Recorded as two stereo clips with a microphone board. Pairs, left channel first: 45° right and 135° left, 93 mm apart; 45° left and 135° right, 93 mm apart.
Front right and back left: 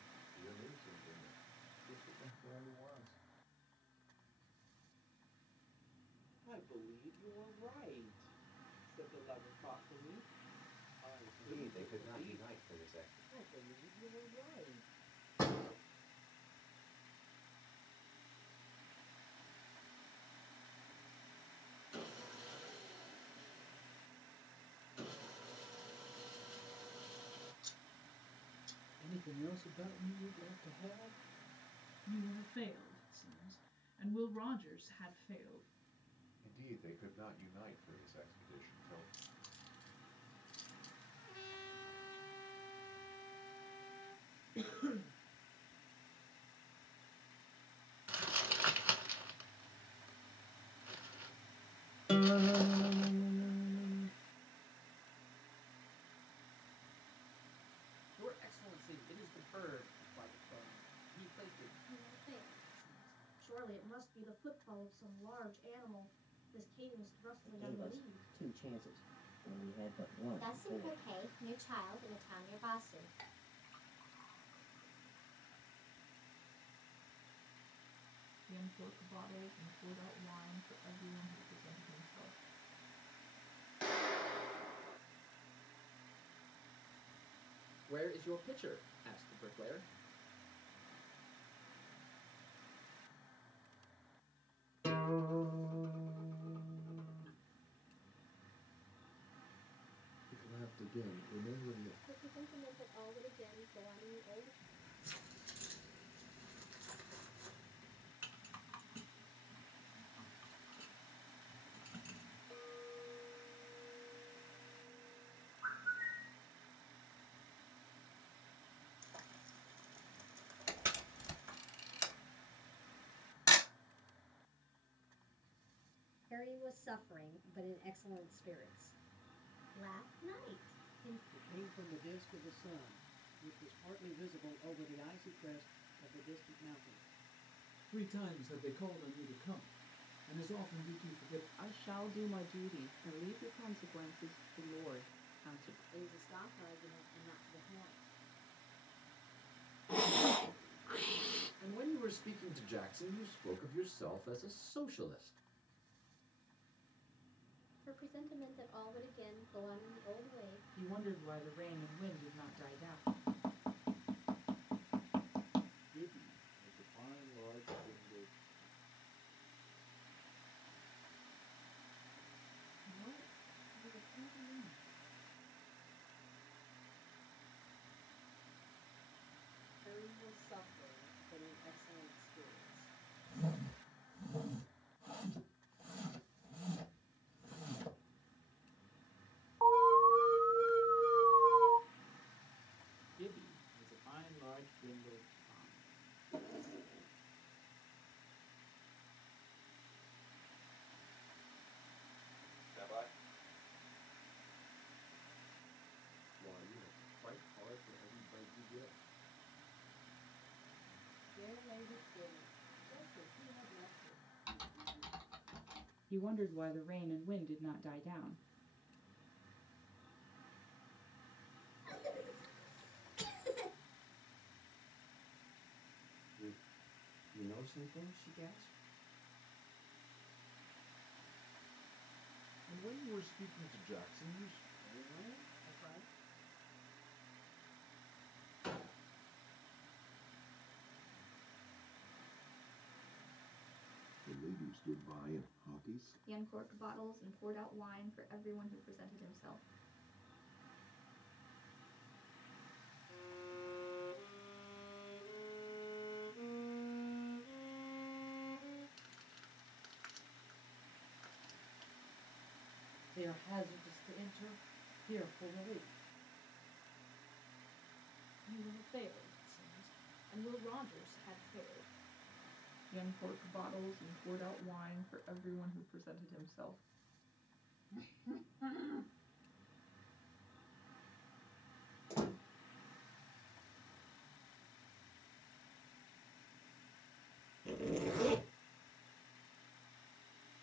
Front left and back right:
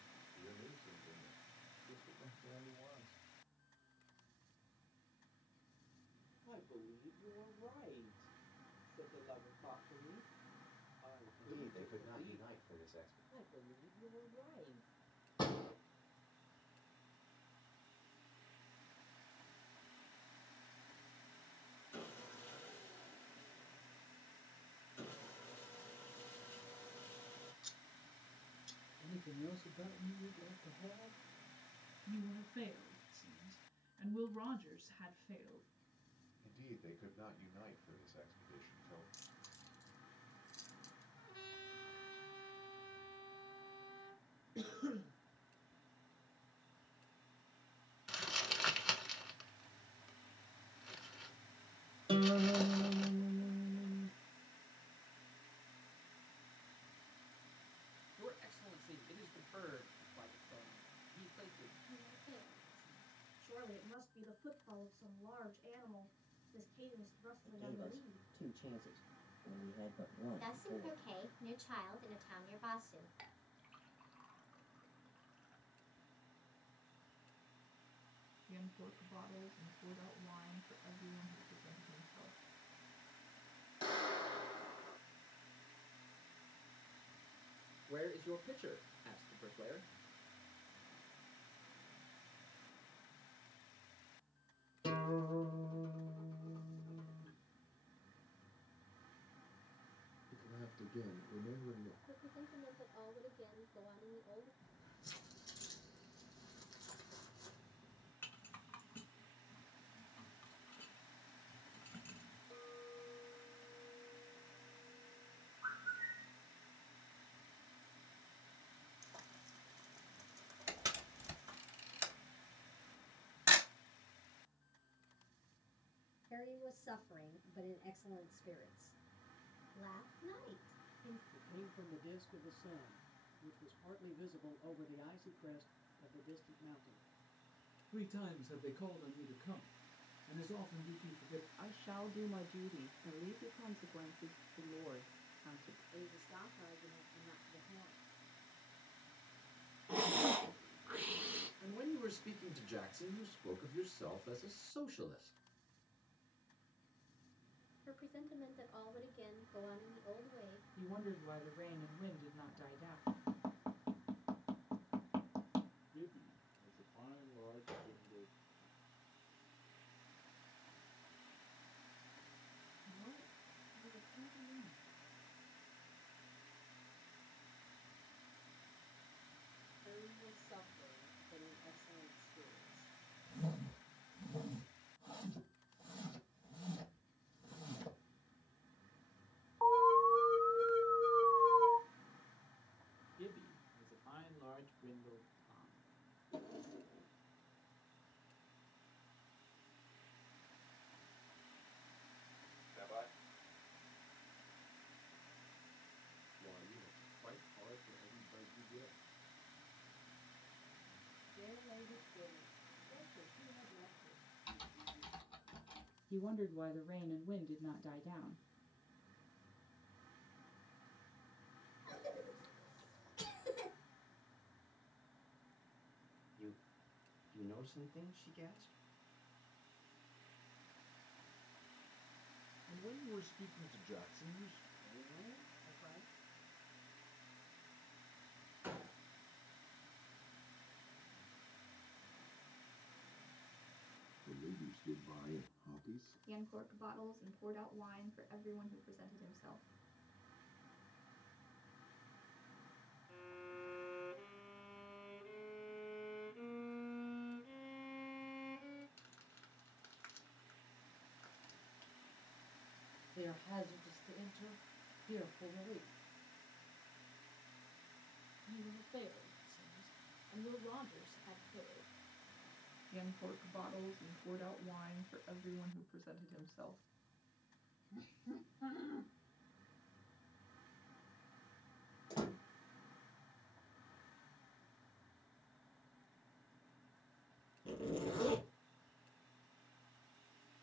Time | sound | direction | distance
0.3 | a man speaking | 5° left | 1.7 m
6.5 | a woman speaking | 35° left | 3 m
11.4 | a man speaking | 20° left | 3.5 m
13.3 | a woman speaking | 40° left | 2 m
15.4 | a door slam | 10° left | 3 m
21.9 | sawing | 70° left | 1.4 m
27.6 | scissors | 145° left | 0.6 m
29.0 | a man speaking | 35° left | 3 m
32.1 | a woman speaking | 100° right | 2.0 m
36.4 | a man speaking | 5° left | 1.9 m
39.1 | chewing | 25° left | 0.8 m
41.1 | a trumpet | 25° left | 3 m
44.5 | a cough | 105° right | 1.6 m
48.1 | crumpling | 140° left | 0.9 m
52.1 | a guitar | 145° right | 0.9 m
58.2 | a man speaking | 65° right | 1.2 m
61.8 | a woman speaking | 35° left | 1.8 m
63.4 | a woman speaking | 120° right | 1.8 m
67.4 | a man speaking | 20° left | 2.5 m
70.4 | a woman speaking | 150° left | 1.3 m
73.2 | a clink | 70° right | 0.7 m
78.5 | a woman speaking | 170° left | 1.7 m
83.8 | a clap | 30° left | 2.5 m
87.9 | a man speaking | 95° right | 1.3 m
94.8 | a guitar | 20° left | 3.5 m
100.3 | a man speaking | 20° left | 2 m
102.1 | a woman speaking | 40° left | 2.5 m
104.6 | keys jangling | 60° left | 1.6 m
108.2 | a rattle | 85° left | 1.0 m
112.5 | a clink | 25° left | 3 m
115.6 | a bird | 165° right | 0.9 m
119.0 | frying | 170° right | 1.1 m
120.7 | a camera shutter | 85° right | 1.3 m
126.3 | a woman speaking | 40° left | 2 m
129.7 | a woman speaking | 45° left | 1.8 m
131.3 | a man speaking | 30° left | 2.5 m
137.9 | a man speaking | 5° right | 2.5 m
141.6 | a woman speaking | 110° right | 1.1 m
145.9 | a woman speaking | 60° right | 1.1 m
149.9 | breathing | 95° right | 0.6 m
151.6 | a man speaking | 55° right | 1.5 m
157.9 | a woman speaking | 10° right | 1.4 m
160.8 | a woman speaking | 45° left | 1.6 m
163.1 | tapping | 85° right | 0.9 m
165.9 | a man speaking | 35° left | 1.9 m
167.7 | a gunshot | 40° right | 1.2 m
172.8 | a woman speaking | 50° right | 1.5 m
179.8 | a woman speaking | 30° left | 3.5 m
183.3 | a whoosh | 25° left | 3 m
189.6 | an alarm | 120° left | 0.9 m
193.2 | a man speaking | 55° left | 1.0 m
196.3 | a drawer | 10° left | 1.3 m
202.7 | a man speaking | straight ahead | 2 m
206.4 | a man speaking | straight ahead | 1.2 m
211.3 | a woman speaking | straight ahead | 2.5 m
214.5 | typing on a keyboard | 55° left | 1.3 m
216.1 | a woman speaking | 30° left | 2.5 m
221.8 | a cough | 50° left | 1.8 m
226.4 | a man speaking | 40° right | 1.2 m
232.7 | a man speaking | 75° left | 1.6 m
234.8 | a man speaking | 50° left | 2 m
238.6 | a gunshot | 110° right | 0.9 m
244.2 | a man speaking | 30° left | 2.5 m
246.3 | a woman speaking | 115° right | 1.5 m
253.1 | a violin | 45° right | 0.5 m
259.0 | crumpling | 50° left | 1.2 m
263.1 | a man speaking | 10° left | 2.5 m
268.5 | a woman speaking | 20° left | 2 m
272.9 | a woman speaking | 10° right | 1.1 m
277.9 | laughter | 10° left | 2 m
282.1 | a door slam | 15° left | 2.5 m
287.6 | a zipper | 40° left | 2.5 m